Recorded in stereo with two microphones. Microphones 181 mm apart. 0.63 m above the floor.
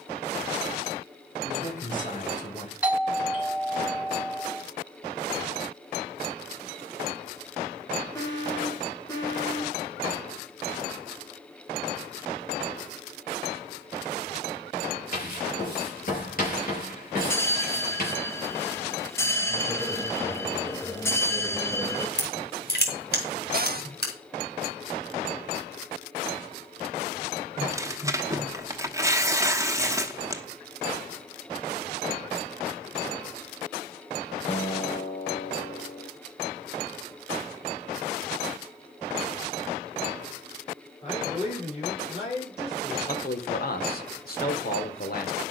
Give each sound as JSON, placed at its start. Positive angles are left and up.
{"t": 1.4, "sound": "a man speaking", "side_deg": 45, "distance_m": 3.5}
{"t": 2.8, "sound": "a doorbell", "side_deg": -10, "distance_m": 1.8}
{"t": 8.2, "sound": "an alarm", "side_deg": 20, "distance_m": 7.5}
{"t": 15.1, "sound": "writing", "side_deg": 50, "distance_m": 8.0}
{"t": 17.3, "sound": "a bell", "side_deg": 15, "distance_m": 1.2}
{"t": 22.2, "sound": "crushing", "side_deg": 60, "distance_m": 3.5}
{"t": 23.5, "sound": "a cupboard door", "side_deg": -60, "distance_m": 0.8}
{"t": 27.6, "sound": "tearing paper", "side_deg": -15, "distance_m": 1.1}
{"t": 34.5, "sound": "a guitar", "side_deg": 30, "distance_m": 1.0}
{"t": 41.0, "sound": "a man speaking", "side_deg": 35, "distance_m": 8.0}
{"t": 43.1, "sound": "a man speaking", "side_deg": 55, "distance_m": 1.9}